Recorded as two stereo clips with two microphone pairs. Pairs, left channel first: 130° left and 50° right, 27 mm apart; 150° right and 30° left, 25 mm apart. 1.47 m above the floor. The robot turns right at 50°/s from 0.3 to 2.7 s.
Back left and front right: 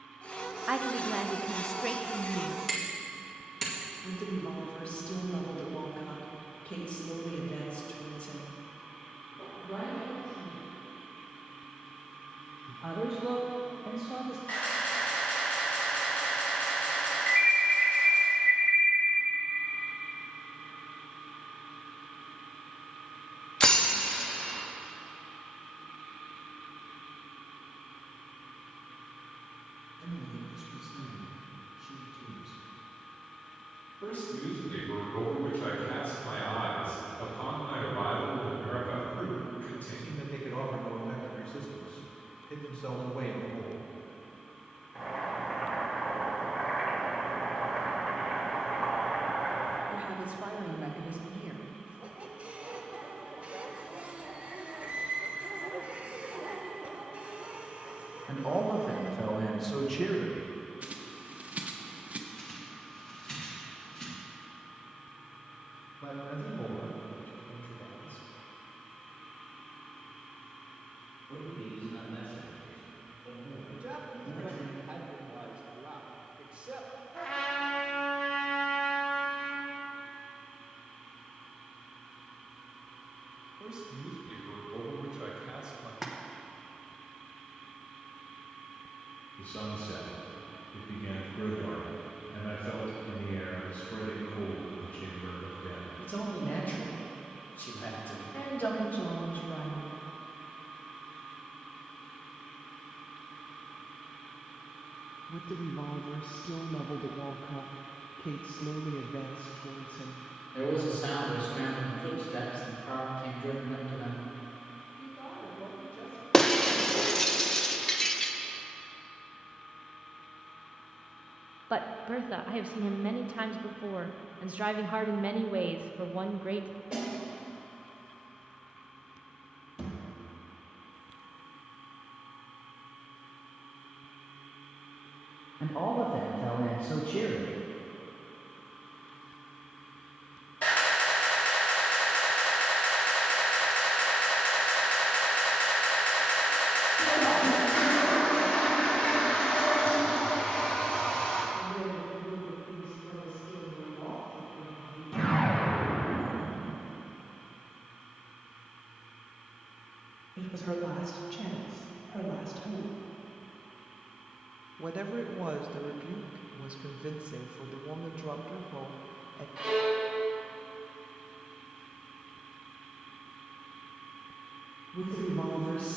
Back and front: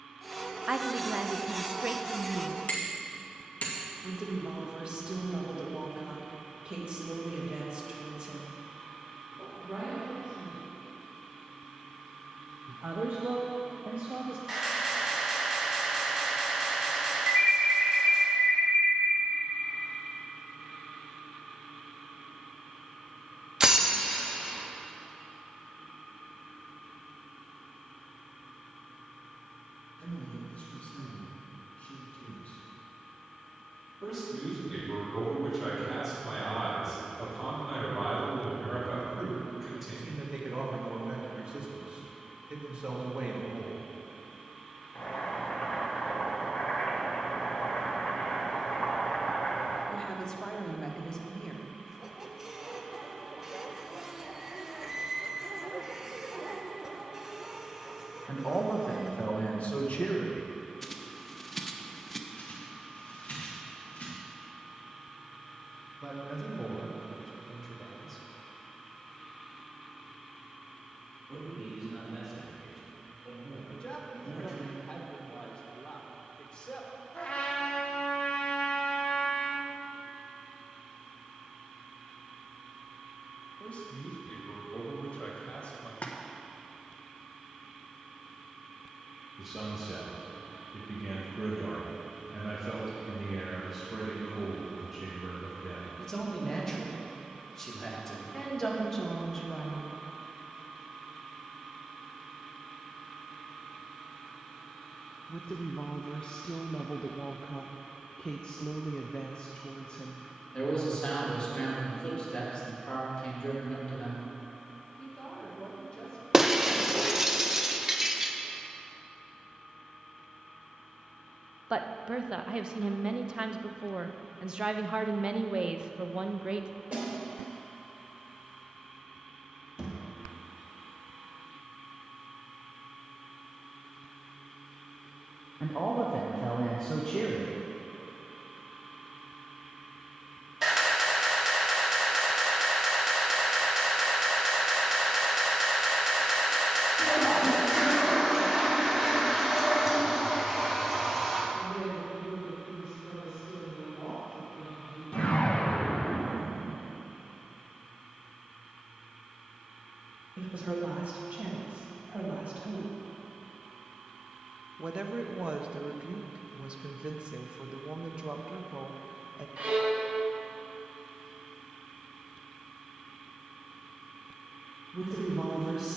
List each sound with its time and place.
0.7 s a woman speaking: 5° right, 0.6 m; by 2.6 s 90° left, 0.6 m
2.7 s hammering: 160° right, 2 m; by 3.7 s 155° right, 2 m
4.0 s a woman speaking: 80° left, 1.6 m
9.4 s a woman speaking: 80° left, 1.9 m
12.7 s a man speaking: 35° left, 0.7 m
14.5 s a camera shutter: 105° left, 3.5 m
17.3 s an alarm: 30° left, 1.3 m
23.6 s breaking glass: 80° left, 1.1 m
30.0 s a man speaking: 125° right, 2.5 m
34.0 s a man speaking: 110° left, 3.5 m
39.0 s a man speaking: 70° left, 1.8 m
45.0 s boiling: 160° right, 3 m
49.9 s a woman speaking: 85° right, 0.9 m
51.9 s a squeak: 35° right, 0.6 m
58.3 s a man speaking: 150° right, 1.2 m
60.8 s a bird: 65° right, 0.7 m
62.3 s a bird: 165° right, 1.9 m
66.0 s a man speaking: 125° left, 1.3 m
71.3 s a man speaking: 100° left, 3.5 m
73.7 s a man speaking: 100° right, 1.2 m
77.1 s a trumpet: 175° right, 1.2 m
83.6 s a man speaking: 115° right, 1.6 m
86.0 s a splash: 130° right, 0.8 m
89.4 s a man speaking: 110° left, 1.3 m
96.0 s a man speaking: 135° left, 1.8 m
98.3 s a woman speaking: 135° left, 1.4 m
105.3 s a woman speaking: 160° left, 0.5 m
110.5 s a man speaking: 160° left, 2.5 m
115.0 s a woman speaking: 160° left, 2 m
116.3 s breaking glass: 75° left, 0.6 m
121.7 s a woman speaking: 20° right, 0.5 m
126.9 s a snare drum: 10° left, 2.5 m
129.8 s a thud: 15° left, 2.0 m
135.6 s a man speaking: 140° left, 0.8 m
140.6 s a camera shutter: 110° left, 2 m
147.0 s a toilet flushing: 100° left, 2.0 m
151.5 s a woman speaking: 85° left, 3.5 m
155.1 s a whoosh: 160° right, 0.8 m
160.4 s a woman speaking: 45° left, 1.8 m
164.8 s a woman speaking: 10° right, 0.7 m
169.6 s a violin: 15° left, 1.7 m
174.9 s a woman speaking: 110° left, 1.3 m